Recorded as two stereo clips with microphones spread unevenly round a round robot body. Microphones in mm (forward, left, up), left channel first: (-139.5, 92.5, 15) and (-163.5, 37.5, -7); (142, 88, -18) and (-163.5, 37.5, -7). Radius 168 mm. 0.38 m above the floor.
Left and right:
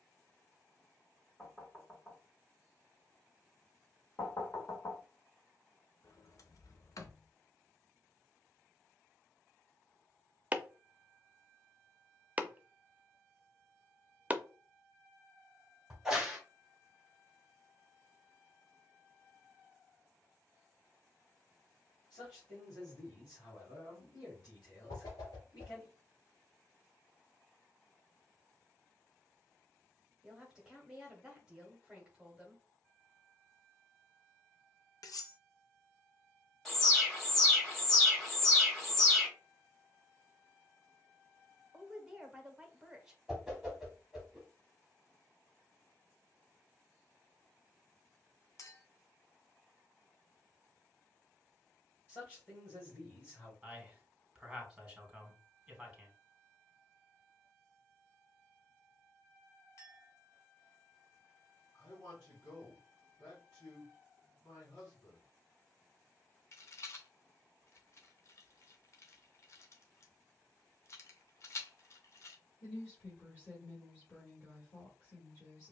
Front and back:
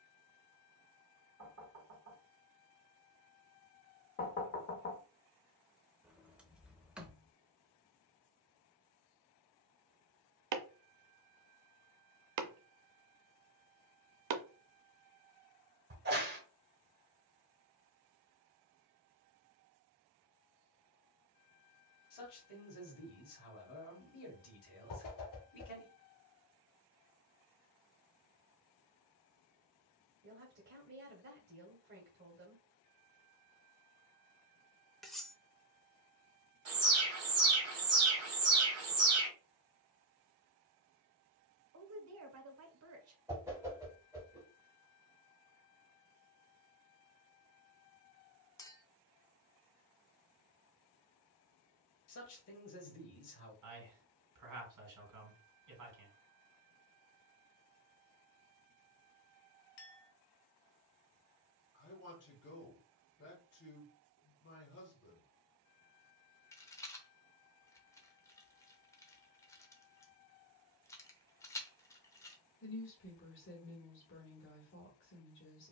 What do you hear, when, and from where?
1.4 s knocking: 170° left, 1.7 m
4.2 s knocking: 20° left, 0.7 m
6.0 s a sliding door: 100° left, 0.7 m
10.5 s chopping: 155° right, 0.5 m
15.9 s a crack: 145° right, 1.0 m
22.1 s a man speaking: 15° left, 2.5 m
24.9 s a whoosh: 5° left, 2 m
30.2 s a woman speaking: 135° right, 1.1 m
35.0 s cutlery clinking: 100° left, 0.8 m
36.6 s an alarm: 165° left, 2 m
41.7 s a woman speaking: 165° right, 1.2 m
43.3 s a whoosh: 95° right, 1.2 m
48.6 s a clink: 75° left, 0.7 m
52.1 s a man speaking: 15° right, 1.8 m
53.6 s a man speaking: 175° right, 2 m
59.8 s a clink: 15° left, 0.8 m
61.7 s a man speaking: 15° right, 1.6 m
66.5 s a rattle: 70° left, 0.6 m
72.6 s a woman speaking: straight ahead, 1.6 m